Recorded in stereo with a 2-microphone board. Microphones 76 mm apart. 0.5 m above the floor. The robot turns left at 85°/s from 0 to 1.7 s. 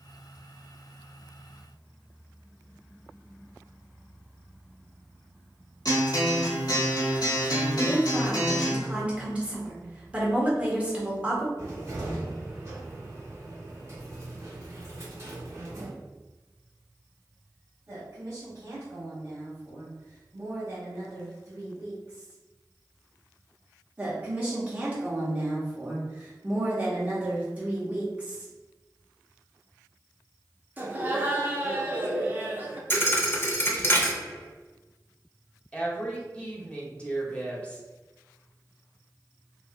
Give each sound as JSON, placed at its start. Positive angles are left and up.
{"t": 5.8, "sound": "a guitar", "side_deg": 55, "distance_m": 1.3}
{"t": 7.8, "sound": "a woman speaking", "side_deg": -15, "distance_m": 1.1}
{"t": 11.6, "sound": "a cupboard door", "side_deg": -40, "distance_m": 1.7}
{"t": 17.9, "sound": "a woman speaking", "side_deg": -35, "distance_m": 1.5}
{"t": 24.0, "sound": "a woman speaking", "side_deg": -15, "distance_m": 1.0}
{"t": 30.8, "sound": "laughter", "side_deg": -25, "distance_m": 0.7}
{"t": 32.9, "sound": "a thud", "side_deg": 30, "distance_m": 0.6}
{"t": 35.7, "sound": "a woman speaking", "side_deg": 15, "distance_m": 0.8}